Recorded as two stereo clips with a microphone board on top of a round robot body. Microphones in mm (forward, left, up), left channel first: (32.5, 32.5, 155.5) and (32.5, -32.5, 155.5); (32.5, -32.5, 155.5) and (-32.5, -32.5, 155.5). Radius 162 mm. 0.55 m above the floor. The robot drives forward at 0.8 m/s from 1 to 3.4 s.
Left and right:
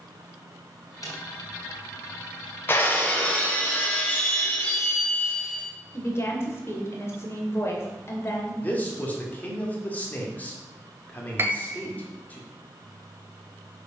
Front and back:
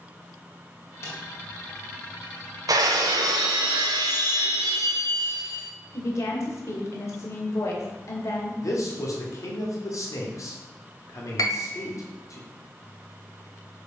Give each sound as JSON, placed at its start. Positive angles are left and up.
{"t": 1.0, "sound": "a snare drum", "azimuth_deg": 50, "distance_m": 2.0}
{"t": 2.7, "sound": "breaking glass", "azimuth_deg": 150, "distance_m": 0.5}
{"t": 5.9, "sound": "a woman speaking", "azimuth_deg": 40, "distance_m": 2.0}
{"t": 8.6, "sound": "a man speaking", "azimuth_deg": 25, "distance_m": 2.0}
{"t": 11.4, "sound": "a piano", "azimuth_deg": -35, "distance_m": 1.3}